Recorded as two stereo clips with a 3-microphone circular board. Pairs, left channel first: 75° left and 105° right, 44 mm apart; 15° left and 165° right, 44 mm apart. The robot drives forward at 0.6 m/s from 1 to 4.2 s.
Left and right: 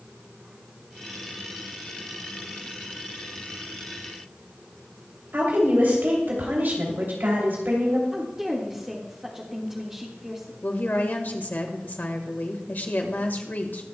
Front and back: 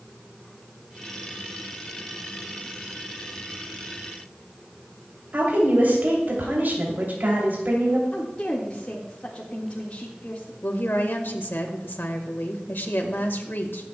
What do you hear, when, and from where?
5.3 s a woman speaking: 130° right, 2.5 m
8.1 s a woman speaking: 30° right, 1.5 m
10.6 s a woman speaking: 40° left, 1.7 m